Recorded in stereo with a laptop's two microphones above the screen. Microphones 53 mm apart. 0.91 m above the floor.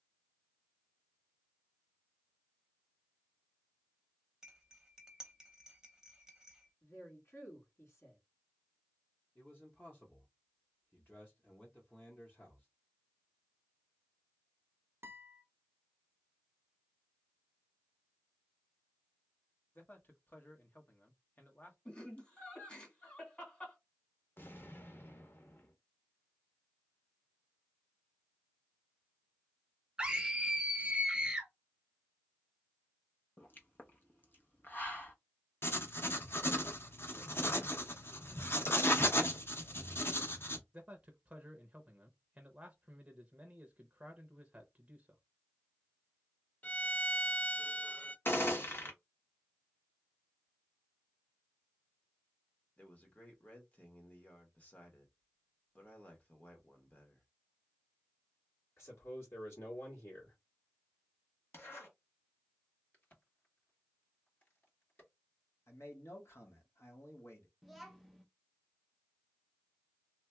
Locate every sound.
4.4 s cutlery clinking: 10° right (ahead or behind), 0.6 m
6.8 s a woman speaking: 55° left (ahead or behind), 1.9 m
9.3 s a man speaking: 40° left (ahead or behind), 0.8 m
15.0 s a guitar: 50° right (ahead or behind), 0.6 m
19.8 s a man speaking: 45° left (ahead or behind), 1.3 m
21.9 s laughter: 25° left (ahead or behind), 2.5 m
24.4 s an explosion: 45° left (ahead or behind), 0.7 m
30.0 s a scream: 20° right (ahead or behind), 0.8 m
33.4 s a pop: 40° left (ahead or behind), 0.8 m
35.6 s writing: 50° left (ahead or behind), 0.7 m
40.7 s a man speaking: 25° right (ahead or behind), 0.6 m
46.6 s a violin: 30° left (ahead or behind), 0.6 m
48.2 s a gunshot: 50° left (ahead or behind), 1.1 m
52.8 s a man speaking: 30° left (ahead or behind), 1.6 m
58.8 s a man speaking: 50° left (ahead or behind), 2.0 m
61.5 s a zipper: 50° left (ahead or behind), 1.6 m
62.9 s a crack: 40° left (ahead or behind), 1.9 m
65.7 s a man speaking: 60° left (ahead or behind), 1.3 m
67.6 s a child speaking: centre (ahead or behind), 0.5 m